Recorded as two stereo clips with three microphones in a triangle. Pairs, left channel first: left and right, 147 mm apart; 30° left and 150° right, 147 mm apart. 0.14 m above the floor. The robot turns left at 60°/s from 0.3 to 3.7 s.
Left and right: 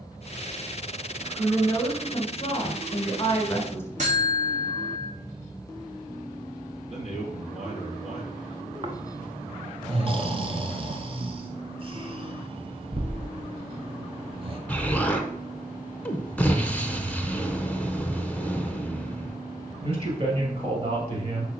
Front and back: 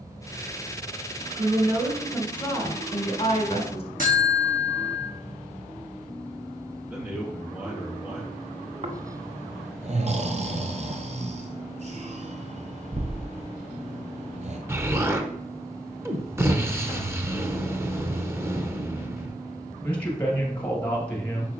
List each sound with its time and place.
1.4 s a woman speaking: 160° left, 1.4 m; by 3.9 s 25° left, 1.4 m
4.0 s a buzzer: 125° right, 3 m
6.9 s a man speaking: 80° right, 2.5 m
8.8 s snoring: 130° right, 0.9 m
14.7 s an explosion: 160° left, 0.8 m
19.8 s a man speaking: 50° right, 2.5 m